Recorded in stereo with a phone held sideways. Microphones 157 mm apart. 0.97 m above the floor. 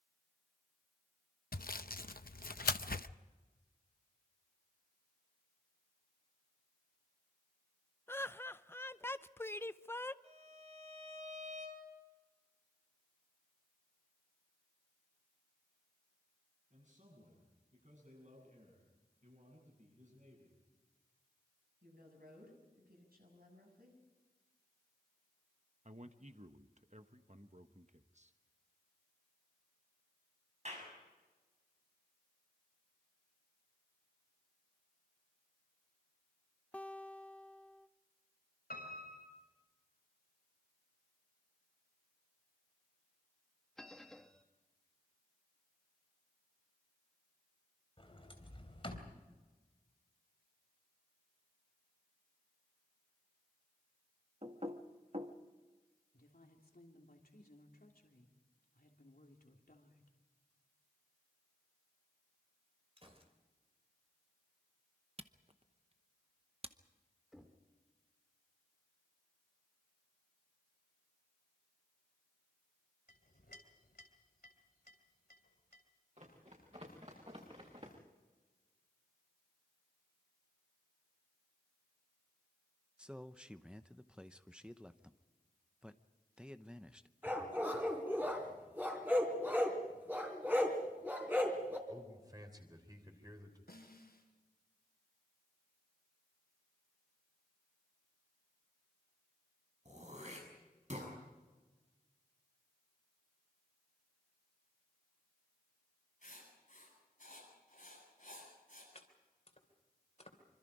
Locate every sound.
1.5 s sawing: 70° left (ahead or behind), 0.7 m
8.1 s laughter: 15° left (ahead or behind), 0.5 m
10.2 s a violin: 45° right (ahead or behind), 5 m
16.7 s a man speaking: 55° right (ahead or behind), 8.5 m
21.8 s a woman speaking: 75° right (ahead or behind), 7 m
25.9 s a man speaking: 50° right (ahead or behind), 0.9 m
30.6 s a clap: 45° right (ahead or behind), 6.5 m
36.7 s a guitar: 10° left (ahead or behind), 0.5 m
38.7 s a piano: 70° left (ahead or behind), 7 m
43.8 s a bell: 5° left (ahead or behind), 0.9 m
48.0 s a sliding door: 35° left (ahead or behind), 3 m
54.4 s knocking: 45° right (ahead or behind), 1.4 m
56.1 s a woman speaking: 75° left (ahead or behind), 3 m
63.0 s a gunshot: 40° right (ahead or behind), 3 m
65.2 s a camera shutter: 40° right (ahead or behind), 0.9 m
67.3 s knocking: 5° right (ahead or behind), 2.5 m
73.1 s a clink: 85° left, 3 m
76.2 s running footsteps: 50° right (ahead or behind), 7 m; by 78.0 s 40° right (ahead or behind), 6.5 m
83.0 s a man speaking: 5° right (ahead or behind), 0.8 m
87.2 s a dog barking: 10° right (ahead or behind), 3.5 m
91.9 s a man speaking: 25° right (ahead or behind), 3.5 m
93.7 s a snare drum: 85° left, 5 m
99.8 s throat clearing: 50° right (ahead or behind), 6 m
106.2 s writing: 55° left (ahead or behind), 9.5 m
109.0 s chopping: 45° left (ahead or behind), 3 m